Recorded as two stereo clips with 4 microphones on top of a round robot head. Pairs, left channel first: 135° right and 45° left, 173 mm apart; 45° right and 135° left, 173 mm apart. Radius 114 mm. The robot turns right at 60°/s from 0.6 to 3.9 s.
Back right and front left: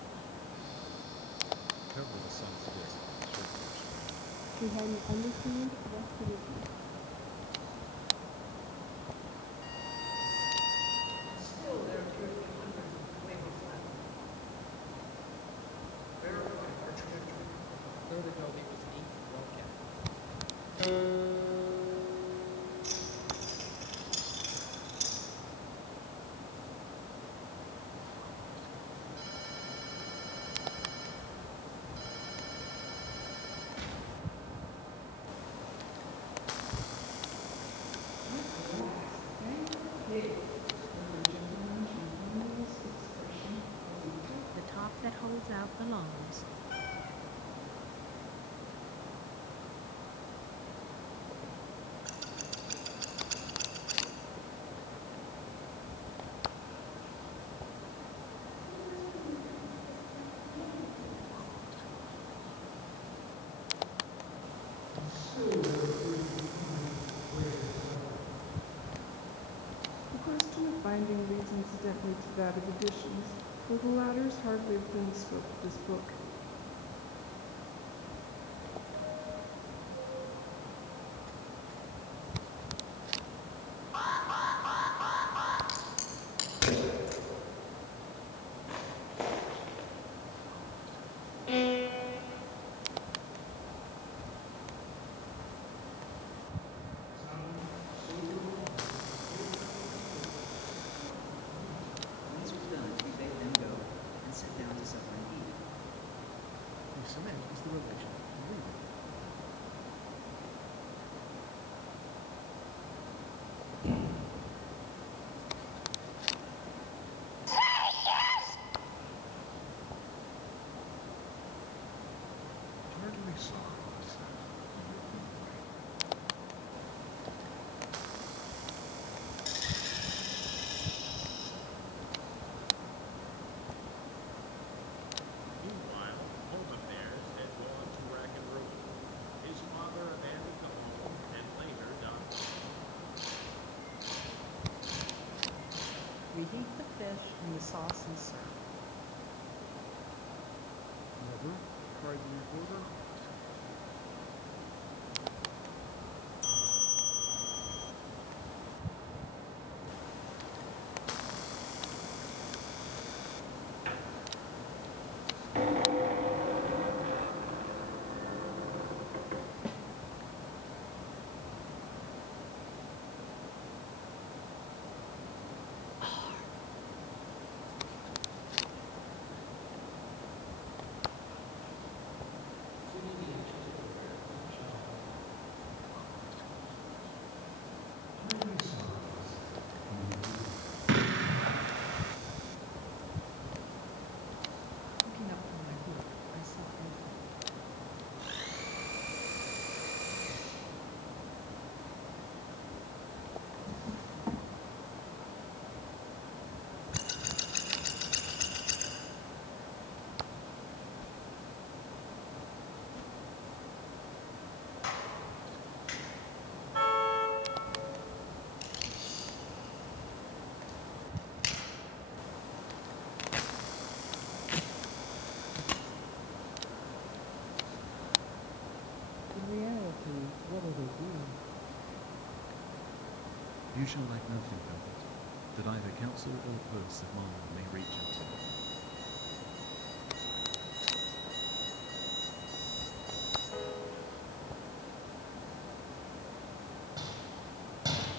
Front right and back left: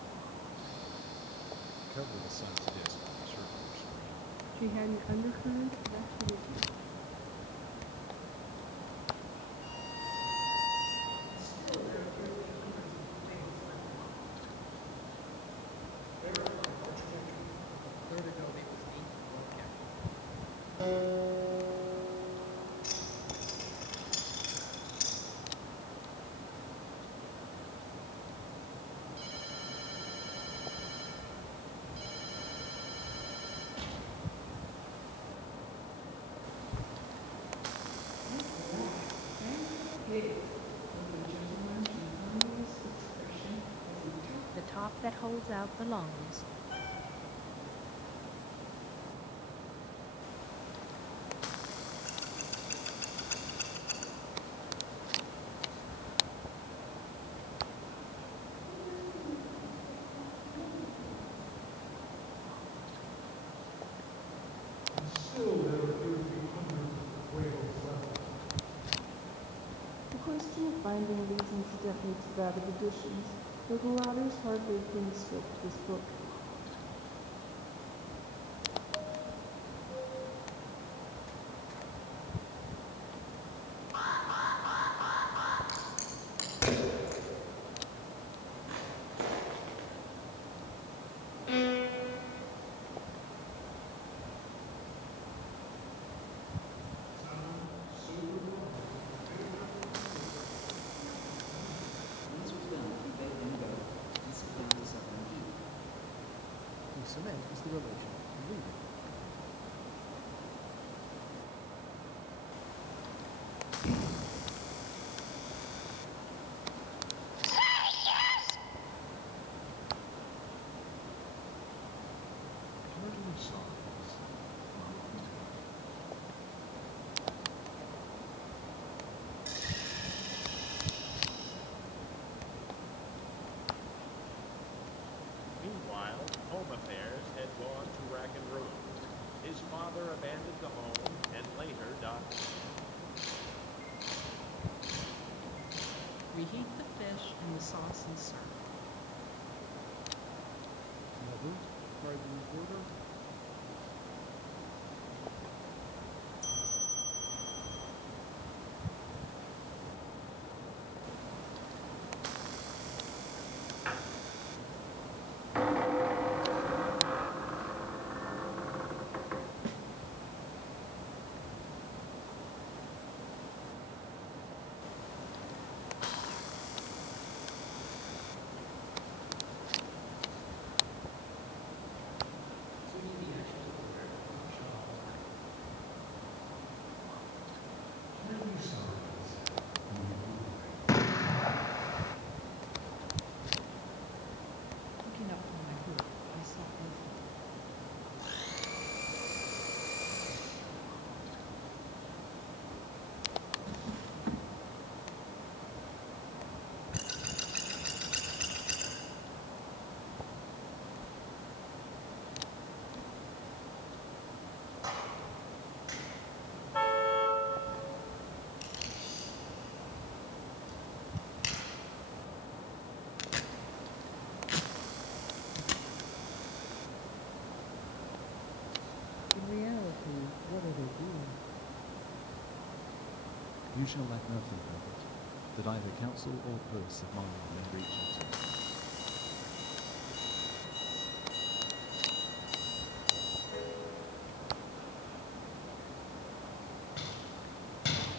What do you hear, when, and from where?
1.9 s a man speaking: 60° left, 0.8 m; by 4.3 s straight behind, 0.8 m
4.5 s a woman speaking: 110° left, 0.6 m
9.6 s a violin: 105° right, 4 m
11.3 s a man speaking: 50° right, 7.5 m
16.2 s a man speaking: 170° right, 7 m
17.9 s a man speaking: 80° right, 1.7 m
20.8 s a guitar: 160° right, 2 m
22.8 s keys jangling: 5° right, 4 m
29.2 s a ringtone: 75° left, 4.5 m
33.8 s an explosion: 75° left, 2 m
36.7 s writing: 45° right, 0.6 m
38.3 s a woman speaking: 95° left, 3 m
44.5 s a woman speaking: 45° left, 0.5 m
46.7 s a cat meowing: 105° right, 1.1 m
52.0 s scissors: 30° left, 1.8 m
58.6 s a woman speaking: 90° right, 9.5 m
64.9 s a man speaking: 40° left, 5.5 m
70.1 s a woman speaking: 155° right, 1.0 m
78.9 s a chime: 40° left, 3 m
83.9 s an alarm: 45° right, 4.5 m
85.7 s a crack: 125° right, 5 m
88.7 s footsteps: 135° left, 6 m; by 89.9 s 140° left, 6.5 m
91.5 s a violin: 75° right, 1.2 m
97.2 s a man speaking: 110° left, 6 m
102.3 s a man speaking: 110° right, 3.5 m
107.0 s a man speaking: 60° left, 1.0 m
113.8 s a thud: 15° right, 4 m
117.5 s a scream: 55° right, 1.1 m
122.9 s a man speaking: 105° right, 2 m
129.4 s a dropped coin: 150° right, 4 m
135.6 s a man speaking: 40° left, 1.6 m
142.3 s a camera shutter: 25° right, 8.5 m
146.3 s a woman speaking: 30° right, 1.2 m
151.2 s a man speaking: straight behind, 0.7 m
156.4 s a bell: 115° right, 1.3 m
163.8 s a squeak: 55° left, 0.7 m
169.7 s a snare drum: 130° left, 1.1 m
176.0 s whispering: 85° right, 1.2 m
182.9 s a man speaking: 105° left, 5.5 m
188.1 s a man speaking: 85° left, 9.5 m
190.9 s an explosion: 25° left, 0.7 m
195.1 s a woman speaking: 85° left, 1.4 m
198.2 s a blender: 25° left, 6 m
203.7 s a drawer: 120° left, 1.2 m
206.9 s scissors: 140° right, 7.5 m
211.0 s a whoosh: 120° right, 1.2 m
214.8 s a clap: 155° right, 6.5 m
216.7 s a car horn: 35° left, 4.5 m
218.6 s tape being pulled: 95° right, 5 m
223.2 s tearing paper: 55° right, 0.7 m
229.3 s a man speaking: 5° right, 0.6 m
233.7 s a man speaking: 20° left, 0.5 m
237.8 s an alarm clock: 10° left, 10 m
243.5 s a piano: 55° right, 1.0 m
247.0 s a rattle: 20° right, 3 m